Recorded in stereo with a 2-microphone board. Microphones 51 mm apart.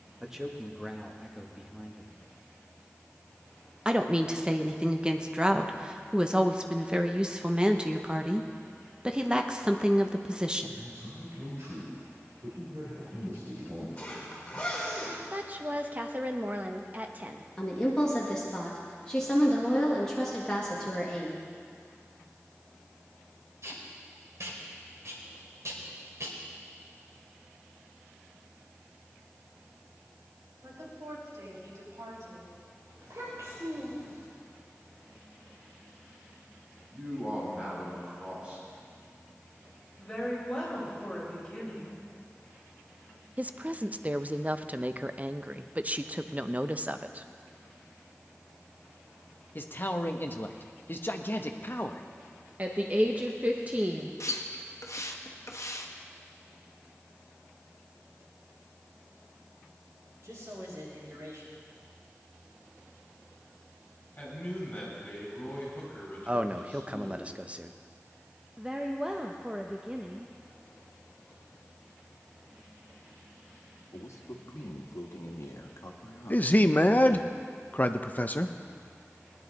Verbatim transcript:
A choking growl echoed behind him. "I don't mean to say anything against Drought, who has always been a very useful man to your party, but he lacks something of the position." Such was Catherine Morland at ten. On the impulse of this thought, she summoned a loyal and trusted vassal to her aid. But the fourth day he departed. You are Madame Cross. Very well for a beginning. His presence there was enough to make her angry, but she took no notice of it. His towering intellect, his gigantic power. At the age of fifteen. Just so is it in duration. At noon that day, Roy Hooker returned. Oh no, he'll come and let us go soon. Very well for a beginning. A wisp of green floating in the air caught my eye. Is he mad? Cried the professor.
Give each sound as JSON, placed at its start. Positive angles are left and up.
{"t": 0.2, "sound": "a man speaking", "side_deg": -10, "distance_m": 1.3}
{"t": 3.9, "sound": "a woman speaking", "side_deg": -20, "distance_m": 0.8}
{"t": 10.8, "sound": "a man speaking", "side_deg": -75, "distance_m": 3.0}
{"t": 14.0, "sound": "a zipper", "side_deg": 25, "distance_m": 3.0}
{"t": 15.3, "sound": "a woman speaking", "side_deg": -35, "distance_m": 1.0}
{"t": 17.6, "sound": "a woman speaking", "side_deg": 15, "distance_m": 1.6}
{"t": 23.6, "sound": "tape being pulled", "side_deg": -70, "distance_m": 2.5}
{"t": 30.6, "sound": "a woman speaking", "side_deg": -85, "distance_m": 5.0}
{"t": 33.0, "sound": "a child speaking", "side_deg": -80, "distance_m": 3.5}
{"t": 36.9, "sound": "a man speaking", "side_deg": -25, "distance_m": 5.5}
{"t": 40.0, "sound": "a woman speaking", "side_deg": 15, "distance_m": 4.5}
{"t": 43.4, "sound": "a woman speaking", "side_deg": -30, "distance_m": 0.5}
{"t": 49.5, "sound": "a man speaking", "side_deg": 40, "distance_m": 0.9}
{"t": 52.6, "sound": "a woman speaking", "side_deg": -30, "distance_m": 0.8}
{"t": 54.2, "sound": "a splash", "side_deg": 75, "distance_m": 0.9}
{"t": 60.2, "sound": "a man speaking", "side_deg": -85, "distance_m": 4.5}
{"t": 64.2, "sound": "a man speaking", "side_deg": 35, "distance_m": 5.0}
{"t": 66.3, "sound": "a man speaking", "side_deg": -25, "distance_m": 0.6}
{"t": 68.6, "sound": "a woman speaking", "side_deg": -15, "distance_m": 0.7}
{"t": 73.9, "sound": "a man speaking", "side_deg": 75, "distance_m": 1.4}
{"t": 76.3, "sound": "a man speaking", "side_deg": 35, "distance_m": 0.6}